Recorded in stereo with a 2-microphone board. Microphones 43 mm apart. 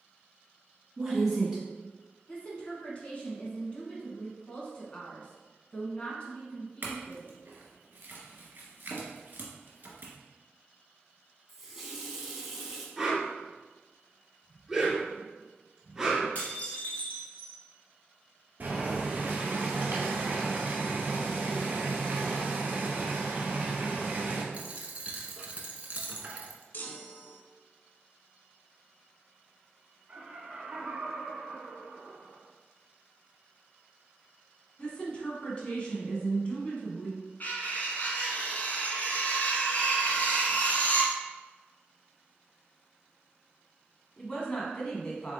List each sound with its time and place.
1.0 s a woman speaking: 10° right (ahead or behind), 1.6 m
2.3 s a woman speaking: 30° left (ahead or behind), 1.4 m
6.8 s a clink: 55° right (ahead or behind), 1.6 m
11.5 s a running tap: 10° right (ahead or behind), 0.9 m
13.0 s a whoosh: 5° right (ahead or behind), 1.7 m
16.4 s dishes clattering: 40° left (ahead or behind), 1.6 m
18.6 s boiling: 45° right (ahead or behind), 1.6 m
24.5 s a dropped coin: 35° right (ahead or behind), 0.8 m
26.7 s a chime: 50° left (ahead or behind), 0.5 m
30.1 s laughter: 30° right (ahead or behind), 1.4 m
34.8 s a woman speaking: 30° left (ahead or behind), 1.3 m
37.4 s cutlery clinking: 45° left (ahead or behind), 1.1 m
44.2 s a woman speaking: 25° left (ahead or behind), 1.1 m